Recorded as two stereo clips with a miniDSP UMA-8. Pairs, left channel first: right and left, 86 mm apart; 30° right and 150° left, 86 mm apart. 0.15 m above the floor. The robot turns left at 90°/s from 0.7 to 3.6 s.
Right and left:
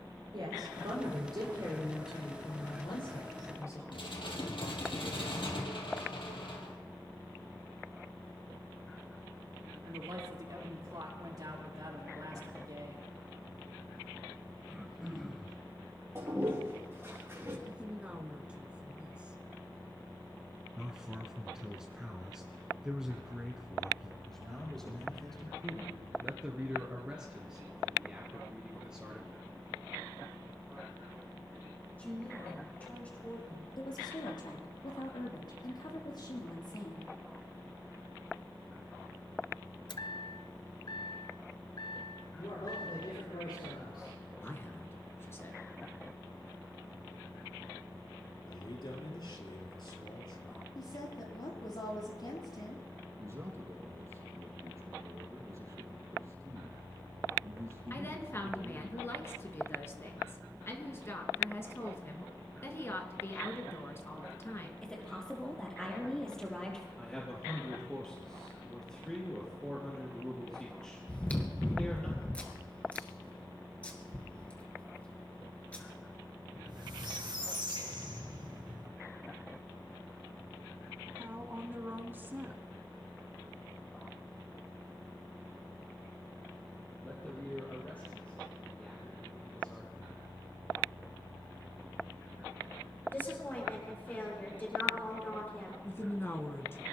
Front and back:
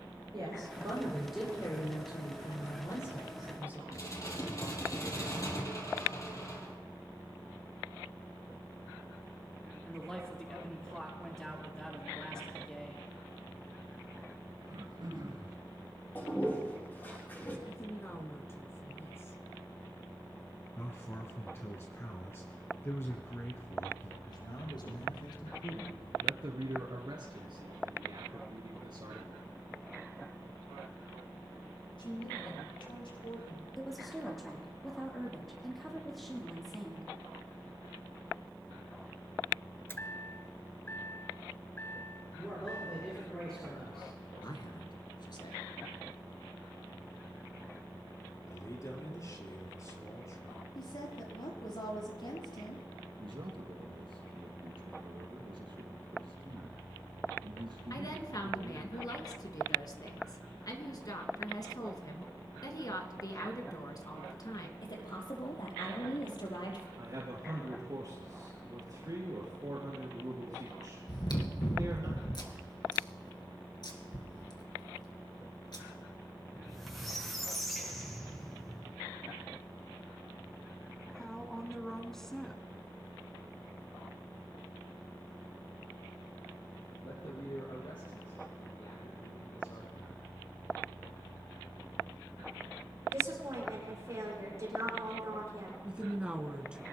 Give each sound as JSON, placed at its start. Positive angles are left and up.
{"t": 0.3, "sound": "a woman speaking", "azimuth_deg": 120, "distance_m": 6.5}
{"t": 3.9, "sound": "dishes clattering", "azimuth_deg": -80, "distance_m": 3.0}
{"t": 9.8, "sound": "a man speaking", "azimuth_deg": 50, "distance_m": 5.0}
{"t": 14.6, "sound": "throat clearing", "azimuth_deg": 180, "distance_m": 7.5}
{"t": 16.1, "sound": "a toilet flushing", "azimuth_deg": 35, "distance_m": 4.0}
{"t": 17.7, "sound": "a woman speaking", "azimuth_deg": 20, "distance_m": 1.7}
{"t": 20.8, "sound": "a man speaking", "azimuth_deg": 10, "distance_m": 1.5}
{"t": 24.3, "sound": "a man speaking", "azimuth_deg": -5, "distance_m": 6.5}
{"t": 26.2, "sound": "a man speaking", "azimuth_deg": 170, "distance_m": 2.0}
{"t": 32.0, "sound": "a woman speaking", "azimuth_deg": -15, "distance_m": 7.0}
{"t": 33.8, "sound": "a woman speaking", "azimuth_deg": -120, "distance_m": 6.0}
{"t": 39.9, "sound": "a chime", "azimuth_deg": -90, "distance_m": 0.8}
{"t": 42.4, "sound": "a man speaking", "azimuth_deg": -110, "distance_m": 7.5}
{"t": 44.4, "sound": "a man speaking", "azimuth_deg": -35, "distance_m": 2.5}
{"t": 48.5, "sound": "a man speaking", "azimuth_deg": -75, "distance_m": 4.0}
{"t": 50.8, "sound": "a woman speaking", "azimuth_deg": -55, "distance_m": 5.5}
{"t": 53.2, "sound": "a man speaking", "azimuth_deg": 140, "distance_m": 4.0}
{"t": 57.9, "sound": "a woman speaking", "azimuth_deg": -40, "distance_m": 2.5}
{"t": 64.8, "sound": "a woman speaking", "azimuth_deg": -10, "distance_m": 4.5}
{"t": 67.0, "sound": "a man speaking", "azimuth_deg": -170, "distance_m": 4.0}
{"t": 71.1, "sound": "chewing", "azimuth_deg": -20, "distance_m": 2.5}
{"t": 76.5, "sound": "a squeak", "azimuth_deg": 60, "distance_m": 4.0}
{"t": 81.1, "sound": "a woman speaking", "azimuth_deg": 50, "distance_m": 1.5}
{"t": 87.0, "sound": "a man speaking", "azimuth_deg": -20, "distance_m": 3.5}
{"t": 93.1, "sound": "a woman speaking", "azimuth_deg": -160, "distance_m": 9.5}
{"t": 95.8, "sound": "a woman speaking", "azimuth_deg": -140, "distance_m": 2.0}